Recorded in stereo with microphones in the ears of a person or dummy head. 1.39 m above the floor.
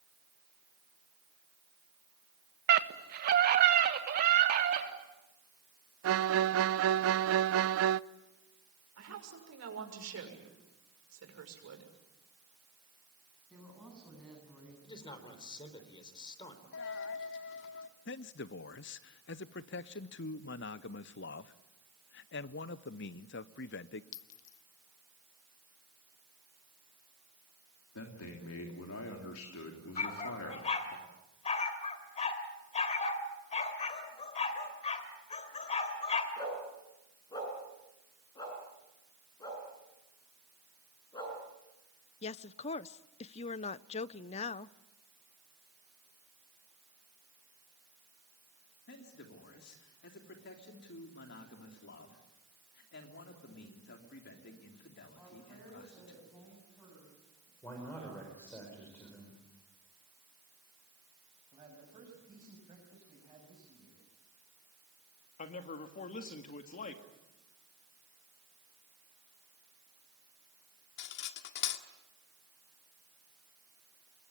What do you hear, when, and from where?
2.7 s a scream: 60° right (ahead or behind), 1.3 m; by 4.9 s 55° right (ahead or behind), 3 m
6.0 s a violin: 80° right, 0.6 m
9.0 s a woman speaking: 85° right, 6 m
13.5 s a woman speaking: centre (ahead or behind), 10 m
14.8 s a man speaking: 30° left (ahead or behind), 4.5 m
16.7 s a dropped coin: 65° left (ahead or behind), 1.6 m
18.1 s a man speaking: 50° left (ahead or behind), 0.8 m
24.1 s a clink: 45° left (ahead or behind), 0.9 m
27.9 s a man speaking: 85° left, 3.5 m
30.0 s a dog barking: 30° left (ahead or behind), 2.5 m
36.4 s a dog barking: 15° left (ahead or behind), 6 m
42.2 s a woman speaking: 40° left (ahead or behind), 0.6 m
48.9 s a man speaking: 50° left (ahead or behind), 3.5 m
55.2 s a woman speaking: 5° left (ahead or behind), 9.5 m
57.6 s a man speaking: 5° left (ahead or behind), 5 m
61.5 s a man speaking: 25° right (ahead or behind), 7 m
65.4 s a man speaking: 35° left (ahead or behind), 1.8 m
71.0 s cutlery clinking: 60° left (ahead or behind), 1.6 m